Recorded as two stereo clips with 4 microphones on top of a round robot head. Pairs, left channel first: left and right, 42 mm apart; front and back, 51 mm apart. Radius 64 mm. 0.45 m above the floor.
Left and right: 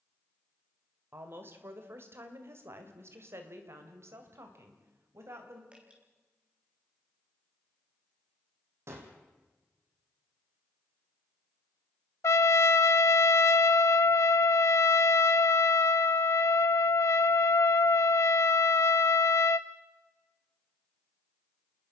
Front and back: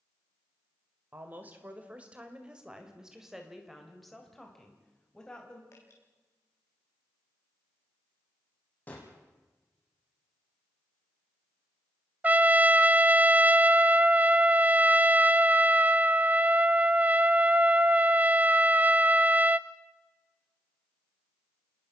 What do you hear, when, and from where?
1.1 s a woman speaking: 125° right, 2.5 m; by 5.6 s 75° right, 3 m
5.7 s dripping: 30° right, 4 m
8.9 s a gunshot: 65° right, 3 m
12.2 s a trumpet: 120° left, 0.5 m